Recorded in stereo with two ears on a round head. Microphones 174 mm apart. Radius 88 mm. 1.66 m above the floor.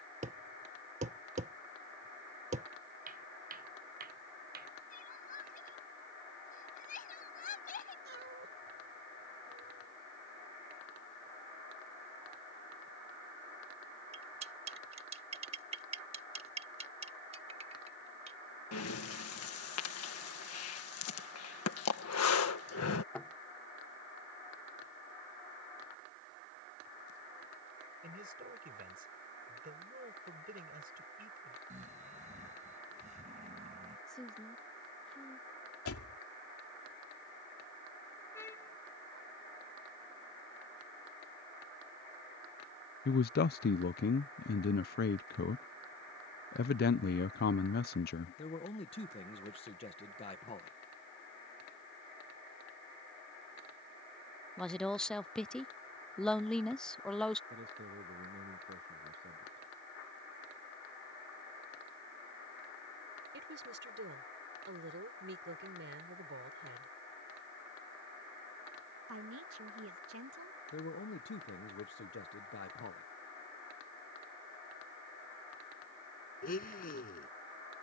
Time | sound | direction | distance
0.2 | a thud | 35° right (ahead or behind) | ?
3.1 | footsteps | 45° right (ahead or behind) | ?
4.9 | crying | 45° left (ahead or behind) | ?
8.1 | a cat meowing | 50° right (ahead or behind) | ?
14.1 | cutlery clinking | 30° right (ahead or behind) | ?
18.7 | breathing | 90° left | ?
23.1 | knocking | 5° left (ahead or behind) | ?
28.0 | a man speaking | 45° right (ahead or behind) | ?
31.7 | snoring | 35° right (ahead or behind) | ?
34.1 | a woman speaking | 5° left (ahead or behind) | ?
35.9 | a door slam | 85° left | ?
38.3 | a trumpet | 10° left (ahead or behind) | ?
43.0 | a man speaking | 50° left (ahead or behind) | ?
48.4 | a man speaking | 30° left (ahead or behind) | ?
54.6 | a woman speaking | 5° left (ahead or behind) | ?
57.5 | a man speaking | 50° right (ahead or behind) | ?
63.3 | a woman speaking | 60° right (ahead or behind) | ?
69.1 | a woman speaking | 80° right | ?
70.7 | a man speaking | 60° left (ahead or behind) | ?
76.4 | a blender | 45° left (ahead or behind) | ?